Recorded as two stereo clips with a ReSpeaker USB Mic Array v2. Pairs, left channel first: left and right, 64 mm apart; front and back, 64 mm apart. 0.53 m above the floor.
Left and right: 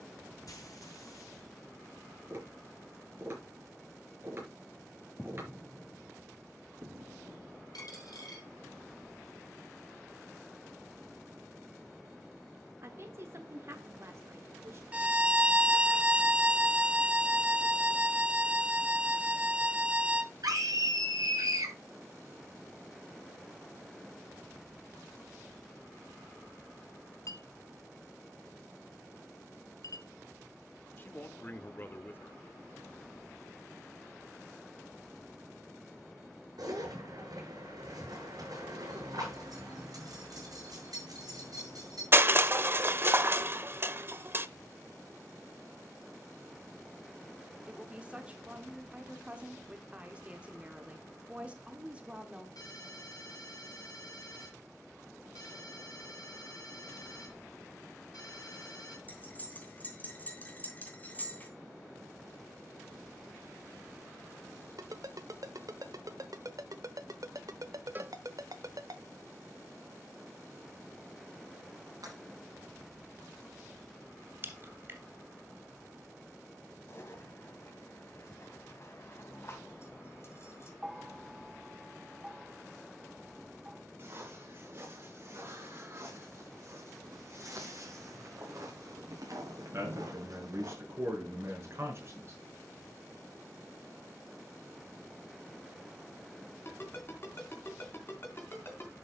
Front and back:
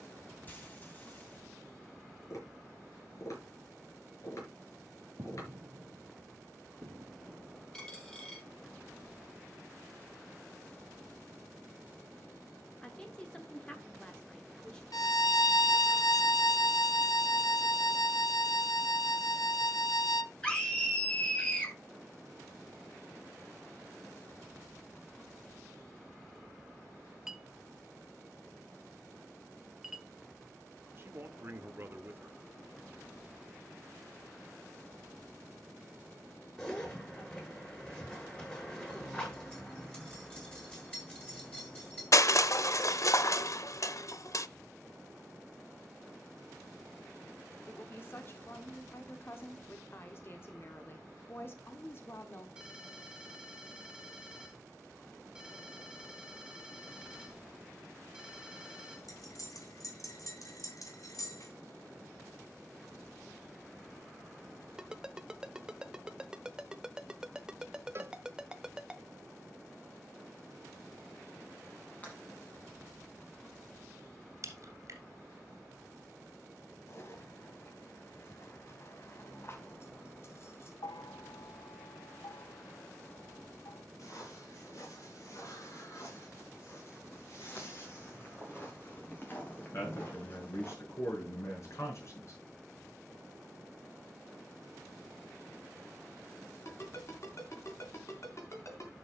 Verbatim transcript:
Atenție să puntați vasca i puși. She won't bring her brother with her. It will be such fun, replied her cousin, with eyes dancing merrily. Boys always rob milk. That thinking had reached a chord in the man's consciousness.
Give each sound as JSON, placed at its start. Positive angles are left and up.
{"t": 0.5, "sound": "frying", "azimuth_deg": 65, "distance_m": 5.0}
{"t": 2.3, "sound": "tapping", "azimuth_deg": -40, "distance_m": 5.5}
{"t": 5.2, "sound": "footsteps", "azimuth_deg": -175, "distance_m": 1.1}
{"t": 7.7, "sound": "a dropped coin", "azimuth_deg": 75, "distance_m": 4.5}
{"t": 12.8, "sound": "a woman speaking", "azimuth_deg": -70, "distance_m": 1.2}
{"t": 14.9, "sound": "a violin", "azimuth_deg": -20, "distance_m": 0.6}
{"t": 20.4, "sound": "a scream", "azimuth_deg": -75, "distance_m": 5.0}
{"t": 27.3, "sound": "a clink", "azimuth_deg": 95, "distance_m": 0.8}
{"t": 31.0, "sound": "a man speaking", "azimuth_deg": 140, "distance_m": 1.2}
{"t": 36.6, "sound": "a zipper", "azimuth_deg": -75, "distance_m": 6.5}
{"t": 42.1, "sound": "crushing", "azimuth_deg": -35, "distance_m": 0.6}
{"t": 47.7, "sound": "a woman speaking", "azimuth_deg": -30, "distance_m": 1.5}
{"t": 52.5, "sound": "a ringtone", "azimuth_deg": 100, "distance_m": 3.0}
{"t": 59.1, "sound": "cutlery clinking", "azimuth_deg": 25, "distance_m": 2.5}
{"t": 64.8, "sound": "a ringtone", "azimuth_deg": -105, "distance_m": 0.9}
{"t": 68.0, "sound": "a cowbell", "azimuth_deg": -140, "distance_m": 0.5}
{"t": 72.0, "sound": "breaking glass", "azimuth_deg": -65, "distance_m": 5.5}
{"t": 74.4, "sound": "a crack", "azimuth_deg": -145, "distance_m": 2.0}
{"t": 76.9, "sound": "a zipper", "azimuth_deg": 45, "distance_m": 3.0}
{"t": 80.8, "sound": "a bell", "azimuth_deg": -10, "distance_m": 0.7}
{"t": 84.0, "sound": "footsteps", "azimuth_deg": -35, "distance_m": 7.0}
{"t": 89.7, "sound": "a man speaking", "azimuth_deg": -45, "distance_m": 6.0}
{"t": 96.7, "sound": "a ringtone", "azimuth_deg": 40, "distance_m": 3.5}